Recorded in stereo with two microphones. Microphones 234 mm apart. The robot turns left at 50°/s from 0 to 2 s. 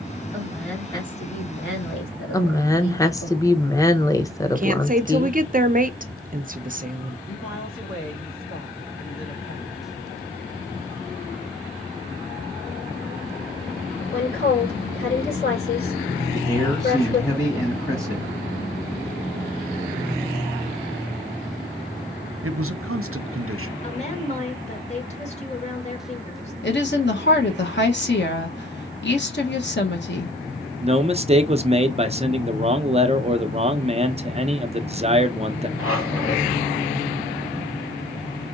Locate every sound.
0.3 s a woman speaking: 165° right, 1.9 m; by 3.3 s 110° left, 1.9 m
2.3 s a woman speaking: 15° left (ahead or behind), 0.7 m
4.5 s a woman speaking: 40° right (ahead or behind), 0.5 m
7.3 s a woman speaking: 75° left (ahead or behind), 2 m
14.1 s a woman speaking: 70° left (ahead or behind), 3 m
16.3 s a man speaking: 10° left (ahead or behind), 1.2 m
22.4 s a man speaking: 80° right, 0.5 m
23.8 s a woman speaking: 30° left (ahead or behind), 1.1 m
26.6 s a woman speaking: 55° left (ahead or behind), 1.1 m
30.8 s a man speaking: 30° right (ahead or behind), 0.5 m
35.8 s a squeak: 85° left, 3 m